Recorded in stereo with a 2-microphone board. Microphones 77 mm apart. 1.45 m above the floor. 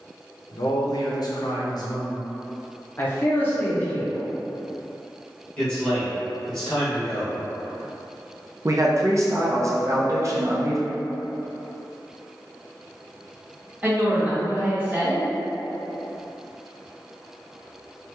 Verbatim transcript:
And all the others crying as well. I feel asleep here. It's late. It's time to go. We had three styles of valediction on Weaver. And you'll remember what I had said?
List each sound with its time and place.
0.5 s a man speaking: 55° left (ahead or behind), 0.7 m
3.0 s a man speaking: 25° left (ahead or behind), 1.0 m
5.6 s a man speaking: 10° left (ahead or behind), 1.6 m
8.7 s a man speaking: 40° right (ahead or behind), 0.6 m
13.8 s a woman speaking: 20° right (ahead or behind), 2.0 m